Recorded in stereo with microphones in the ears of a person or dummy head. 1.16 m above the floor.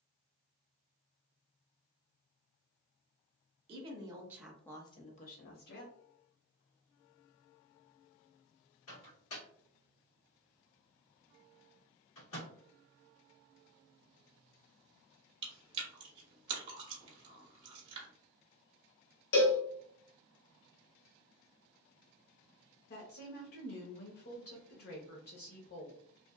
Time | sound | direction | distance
3.7 | a woman speaking | 35° right (ahead or behind) | 1.0 m
8.9 | a microwave | 80° left | 1.3 m
15.4 | chewing | 25° right (ahead or behind) | 0.8 m
19.3 | a cowbell | 75° left (ahead or behind) | 0.8 m
22.9 | a woman speaking | 50° left (ahead or behind) | 0.7 m